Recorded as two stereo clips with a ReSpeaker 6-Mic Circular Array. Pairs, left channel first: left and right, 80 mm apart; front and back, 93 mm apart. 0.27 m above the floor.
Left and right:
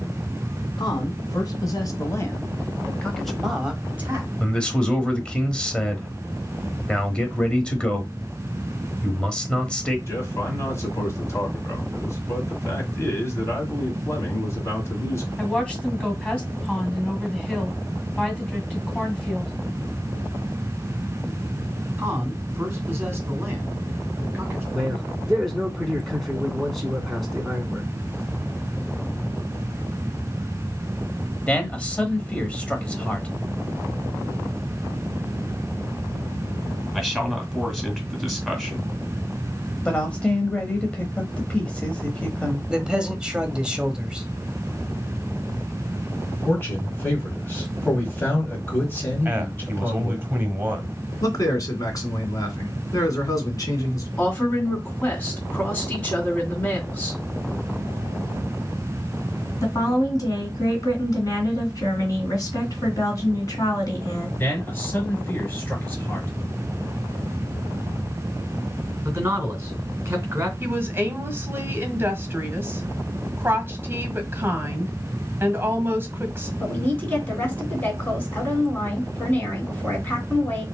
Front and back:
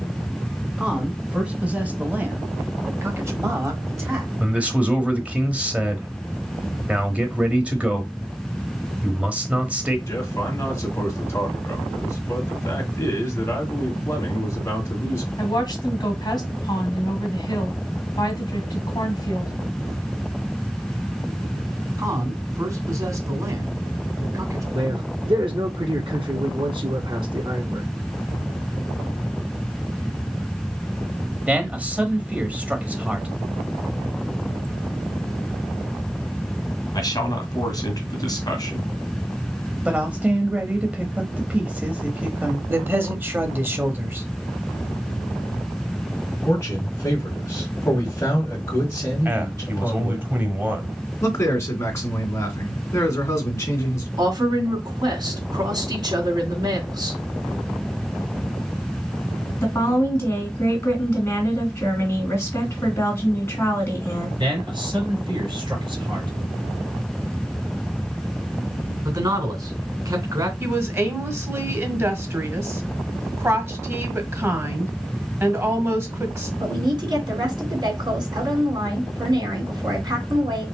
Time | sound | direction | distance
0.8 | a man speaking | 100° left | 1.9 m
4.4 | a man speaking | 140° left | 1.1 m
10.1 | a man speaking | 50° left | 1.9 m
15.4 | a woman speaking | 15° left | 2.5 m
22.0 | a man speaking | 145° right | 2 m
24.7 | a man speaking | straight behind | 2 m
31.5 | a man speaking | 135° left | 1.0 m
36.9 | a man speaking | 5° left | 2.0 m
39.9 | a woman speaking | 135° left | 0.9 m
42.7 | a man speaking | 150° right | 1.0 m
46.5 | a man speaking | 40° left | 1.8 m
49.2 | a man speaking | 130° right | 1.2 m
51.2 | a man speaking | 55° left | 2 m
54.2 | a woman speaking | 160° left | 2.5 m
59.6 | a woman speaking | 60° left | 2.5 m
64.4 | a man speaking | 155° left | 2.5 m
69.0 | a man speaking | 145° right | 2 m
70.6 | a woman speaking | 140° right | 1.6 m
76.6 | a woman speaking | 160° left | 2.5 m